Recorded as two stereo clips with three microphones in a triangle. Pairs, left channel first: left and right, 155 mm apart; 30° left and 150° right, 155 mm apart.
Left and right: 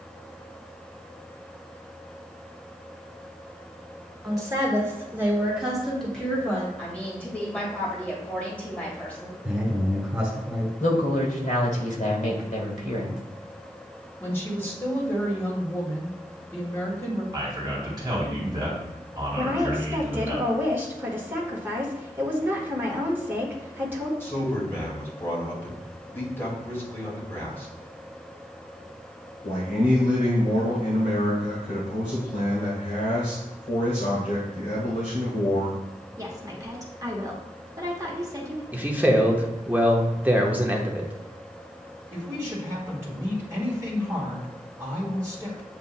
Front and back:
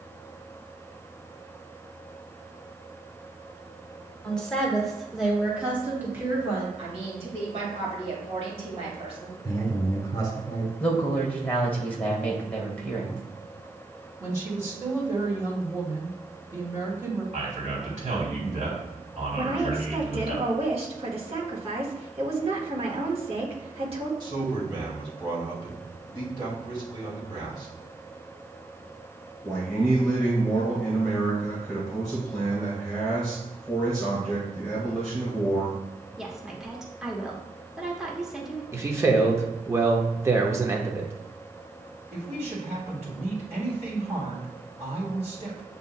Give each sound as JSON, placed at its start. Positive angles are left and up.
{"t": 4.2, "sound": "a woman speaking", "azimuth_deg": -50, "distance_m": 1.5}
{"t": 6.8, "sound": "a woman speaking", "azimuth_deg": 170, "distance_m": 1.6}
{"t": 9.4, "sound": "a man speaking", "azimuth_deg": -15, "distance_m": 1.7}
{"t": 10.8, "sound": "a woman speaking", "azimuth_deg": 110, "distance_m": 1.5}
{"t": 14.2, "sound": "a woman speaking", "azimuth_deg": 155, "distance_m": 1.6}
{"t": 17.3, "sound": "a man speaking", "azimuth_deg": -145, "distance_m": 1.9}
{"t": 19.4, "sound": "a woman speaking", "azimuth_deg": -160, "distance_m": 1.4}
{"t": 24.2, "sound": "a man speaking", "azimuth_deg": 160, "distance_m": 2.0}
{"t": 29.4, "sound": "a man speaking", "azimuth_deg": 115, "distance_m": 1.6}
{"t": 36.2, "sound": "a woman speaking", "azimuth_deg": -70, "distance_m": 1.0}
{"t": 38.7, "sound": "a man speaking", "azimuth_deg": -145, "distance_m": 0.7}
{"t": 42.1, "sound": "a woman speaking", "azimuth_deg": -150, "distance_m": 1.6}